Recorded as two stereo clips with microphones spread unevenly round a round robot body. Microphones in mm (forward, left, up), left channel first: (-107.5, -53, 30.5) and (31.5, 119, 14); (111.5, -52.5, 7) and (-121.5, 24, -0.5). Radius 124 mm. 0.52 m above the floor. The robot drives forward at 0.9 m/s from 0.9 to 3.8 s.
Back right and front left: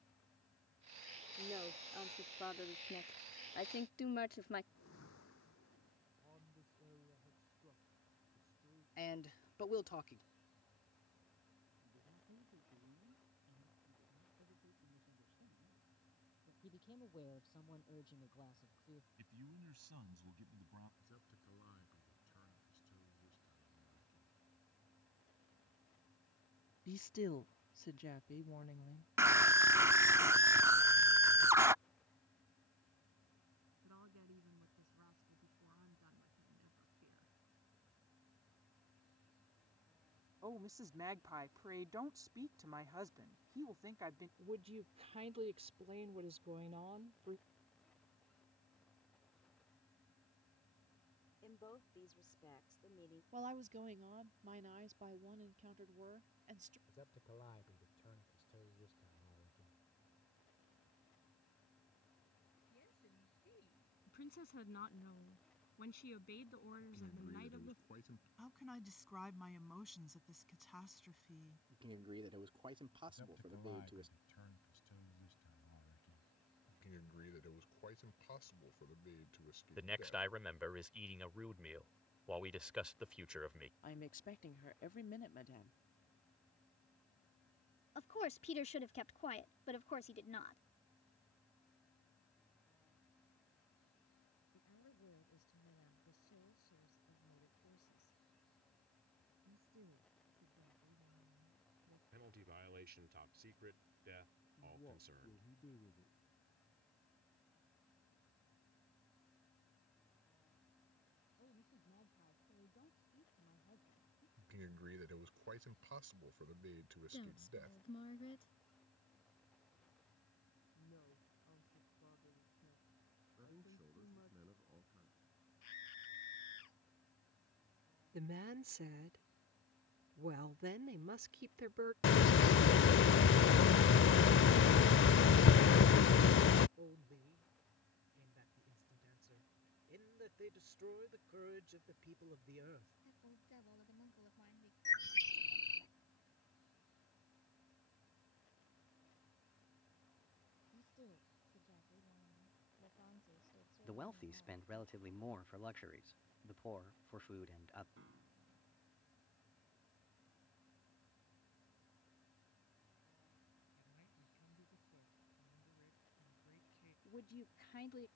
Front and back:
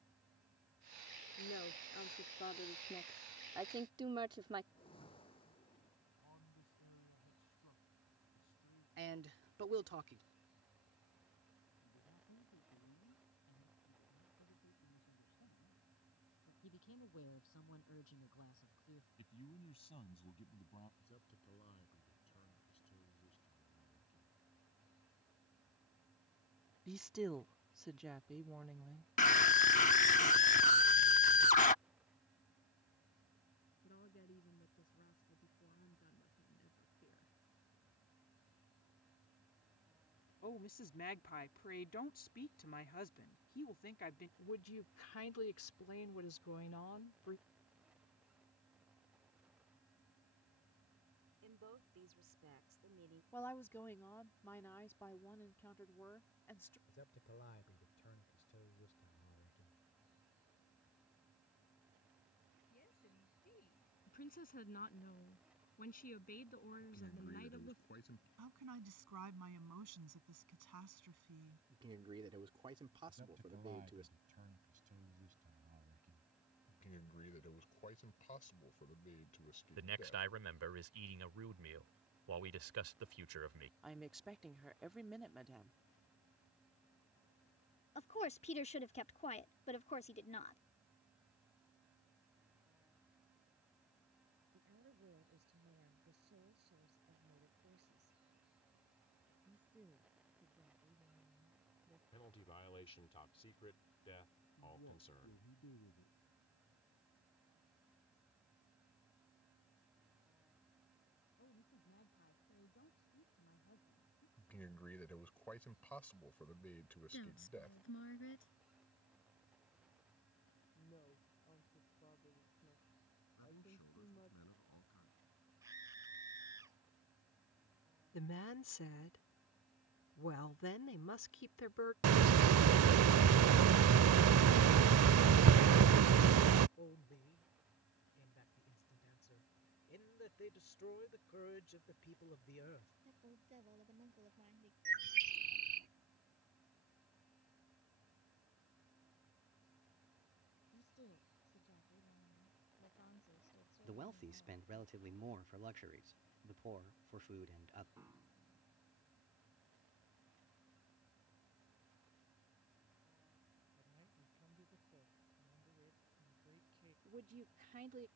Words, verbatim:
No, answered Father the Snack. I think too much of my... And, but we'll talk again. He became aware of someone urging a glass of clear... If you and your sons will get me the Bronx... It's up to Calliope to turn up his toes this time, American. Be still, said Jappy warningly. But I'll get even with this rascal before I'm done with him, never fear. Oh, Missus Magpie, pray don't speak to my husband. He will think I've been... Would you kindly explain what is going on? In both these respects, the meeting... While I was going on, mine eyes by one encountered were, and... St it's up to Calliope to turn up his toes this time, American. Yes, indeed. The princess had not known. When she obeyed the orders in the night of the... How can I describe my emotions at this catastrophe? You can agree that it was quite impossible for the babe to... Turn his toes this time, I can agree that it was quite impossible for the babe to escape. The next death. I remember is eating a rude meal, while we discussed the future of me. I am expecting her every minute, madame. Of course, Peter should have kept quiet, but of course he did not. Our world is to man the sole source of motive forces. Be still, exactly the penalty violation, top secret, death, all what concerned. What he do with it? Oh, Missus Magpie, pray don't speak to my husband. You can agree that it was quite impossible for the babe to escape don't death. Speak, Margaret. No, answered Father the Snack. I think too much. The man said, well, then they must keep their bird... Only, came back the instant answer, in that they destroy the courage of the people of the earth. That old devil of an uncle of mine... Be still, said Jappy warningly. The wealthy spend relatively more for luxuries, the poor for food and other. At night we come to the foot, on the ridge, in a great cave. Would you kindly...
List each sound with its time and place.
1.4 s a woman speaking: 20° right; by 4.6 s 140° right
4.7 s a whoosh: 85° right
6.1 s a man speaking: 25° right
9.0 s a man speaking: 175° right
11.8 s a man speaking: 10° left
16.6 s a man speaking: 55° right
19.2 s a man speaking: 50° left
21.0 s a man speaking: 85° right
26.9 s a woman speaking: 115° right
29.2 s a scream: 5° right
33.8 s a woman speaking: 40° left
40.4 s a woman speaking: 5° right
44.4 s a woman speaking: 5° right
51.4 s a woman speaking: 160° left
53.3 s a woman speaking: 60° left
56.9 s a man speaking: 60° right
62.7 s a woman speaking: 75° right
64.1 s a woman speaking: 75° right
66.8 s a man speaking: 70° right
68.4 s a woman speaking: 140° left
71.7 s a man speaking: 100° left
73.1 s a man speaking: 140° right
76.7 s a man speaking: 75° right
79.8 s a man speaking: 135° left
83.8 s a woman speaking: 115° right
88.0 s a woman speaking: 75° right
94.5 s a woman speaking: 150° right
99.5 s a woman speaking: 80° left
102.1 s a man speaking: 45° left
104.6 s a man speaking: 55° right
111.4 s a woman speaking: 65° right
114.4 s a man speaking: 65° left
117.1 s a woman speaking: 60° right
120.8 s a woman speaking: 85° right
123.4 s a man speaking: 25° right
125.6 s a scream: 120° right
128.1 s a woman speaking: 15° left
132.0 s a hiss: 165° right
136.8 s a man speaking: 25° left
143.0 s a woman speaking: 135° right
144.8 s a bird: 160° left
150.7 s a woman speaking: 70° right
153.8 s a man speaking: 145° left
158.0 s a piano: 80° left
163.8 s a man speaking: 125° right
167.1 s a woman speaking: 155° right